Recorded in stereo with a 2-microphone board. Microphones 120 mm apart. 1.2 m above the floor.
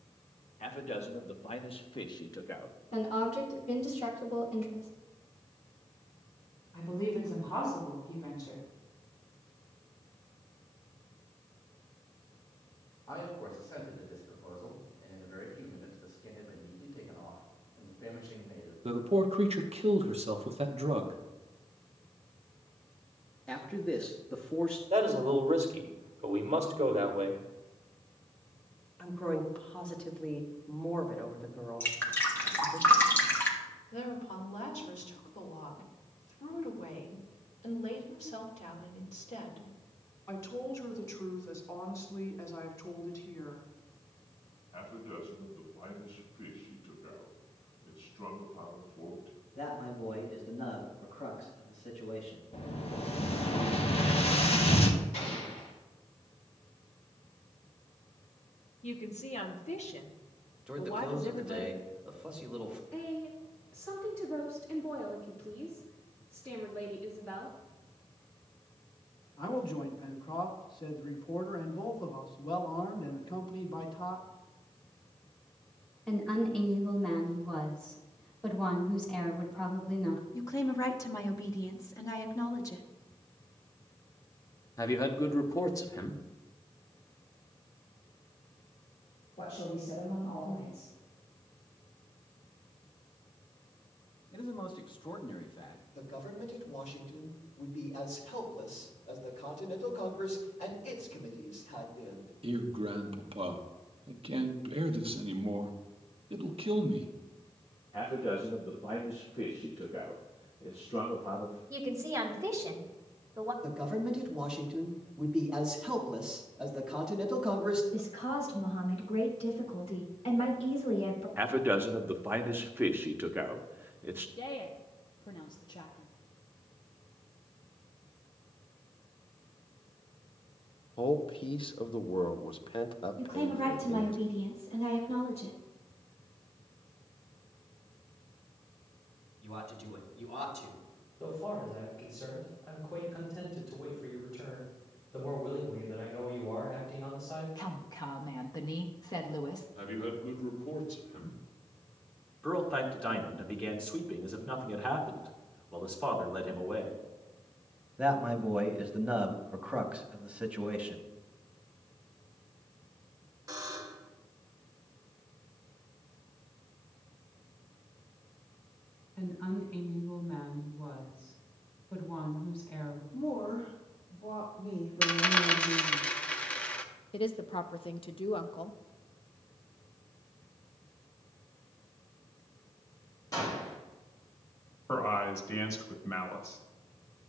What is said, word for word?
half a dozen of the finest fish he took out. An object of indestructible interest. I believe it's impossible, he ventured. I, of course, assented to this proposal, and in a very few minutes the skin had been neatly taken off, and the famishing native... The poor creature killed herself with that drug. After this, the force... That is a little risky, but we must go that way. I'm growing positively morbid over the girl. Thereupon Lazarus took the log, threw it away, and laid himself down in its stead. I told her the truth as honestly as I have told it here. Half a dozen of the finest fish he took out, and strung upon a float. That, my boy, is the nub or crux of the situation. You can see I'm fishing. Toward the close of the day, a fussy little... A something to roast and boil, if you please, stammered Lady Isabel. I will join Pencroft, said the reporter, and both of us, well armed and accompanied by Tot. An unamiable man he was, but one whose error would probably not. You claim a right to my obedience, and I acknowledge it. Have you had good reports of him? What shall we set among all his? It is a most extraordinary fact. The government at Washington would be as helpless as the Continental Congress and its committees had been. Dear Grandpapa, I can't bear this anymore. It'll kill me. Half a dozen of the finest fish he took out. It's strung upon a... You can see I'm fishing. The, what? The government at Washington would be as helpless as the Continental Congress. This caused Muhammad great difficulty and might easily have... Half a dozen of the finest fish he took out. It's... Day, pronounced the chaplain. Whole piece of the world was pent up. You claim a right to my obedience, and I acknowledge it. You ought to do it. You ought to. So far as I'm concerned, I'm quite contented to wait for your return. The more willingly that I know you are acting on the side. Come, come, Anthony, said Lewis. Have you had good reports of him? Burl thanked Diamond and began sweeping as if nothing had happened, while his father led him away. That, my boy, is the nub or crux of the situation. An unamiable man he was, but one whose error more bought me from the new. It is the proper thing to do, Uncle. Her eyes danced with malice.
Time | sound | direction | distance
0.6 | a man speaking | 75° left (ahead or behind) | 1.2 m
2.9 | a woman speaking | 70° left (ahead or behind) | 3 m
6.7 | a woman speaking | 35° left (ahead or behind) | 3 m
13.1 | a man speaking | 35° left (ahead or behind) | 2.5 m
18.9 | a man speaking | 60° right (ahead or behind) | 0.6 m
23.5 | a man speaking | 10° left (ahead or behind) | 0.8 m
24.9 | a man speaking | 70° right (ahead or behind) | 1.5 m
29.0 | a woman speaking | 10° left (ahead or behind) | 1.8 m
31.8 | dripping | 20° left (ahead or behind) | 1.5 m
33.9 | a woman speaking | 80° left | 2 m
40.3 | a woman speaking | 30° left (ahead or behind) | 2 m
44.7 | a man speaking | 50° left (ahead or behind) | 3.5 m
49.5 | a man speaking | 85° left | 4.5 m
52.5 | an explosion | 55° left (ahead or behind) | 1.0 m
55.1 | an explosion | 65° left (ahead or behind) | 3 m
58.8 | a woman speaking | 70° left (ahead or behind) | 1.1 m
60.7 | a man speaking | 10° right (ahead or behind) | 1.8 m
62.9 | a woman speaking | 10° left (ahead or behind) | 1.8 m
69.4 | a man speaking | 40° left (ahead or behind) | 1.5 m
76.1 | a woman speaking | 5° left (ahead or behind) | 2.5 m
80.3 | a woman speaking | 30° left (ahead or behind) | 1.1 m
84.8 | a man speaking | 30° left (ahead or behind) | 0.9 m
89.4 | a woman speaking | 65° left (ahead or behind) | 2 m
94.3 | a man speaking | 45° left (ahead or behind) | 1.2 m
96.0 | a man speaking | 80° left | 2.5 m
102.4 | a man speaking | 50° right (ahead or behind) | 1.1 m
107.9 | a man speaking | 55° left (ahead or behind) | 2.5 m
111.7 | a woman speaking | 25° right (ahead or behind) | 1.6 m
113.6 | a man speaking | 5° right (ahead or behind) | 2 m
117.9 | a woman speaking | 65° left (ahead or behind) | 3 m
121.4 | a man speaking | 20° right (ahead or behind) | 0.8 m
124.4 | a woman speaking | 40° left (ahead or behind) | 0.7 m
131.0 | a man speaking | 45° left (ahead or behind) | 0.7 m
133.2 | a woman speaking | 60° left (ahead or behind) | 4 m
139.4 | a man speaking | 75° left (ahead or behind) | 3.5 m
141.2 | a man speaking | 30° left (ahead or behind) | 4 m
147.6 | a woman speaking | 35° left (ahead or behind) | 0.8 m
149.8 | a man speaking | 80° left | 2.5 m
152.4 | a man speaking | 10° left (ahead or behind) | 2.5 m
158.0 | a man speaking | 10° right (ahead or behind) | 1.1 m
163.5 | a buzzer | 30° right (ahead or behind) | 1.0 m
169.2 | a woman speaking | 15° left (ahead or behind) | 3.5 m
173.1 | a woman speaking | 60° left (ahead or behind) | 1.7 m
175.0 | a dropped coin | 10° left (ahead or behind) | 0.6 m
177.1 | a woman speaking | 50° left (ahead or behind) | 0.6 m
183.3 | a gunshot | 30° left (ahead or behind) | 3.5 m
184.9 | a man speaking | 25° left (ahead or behind) | 1.7 m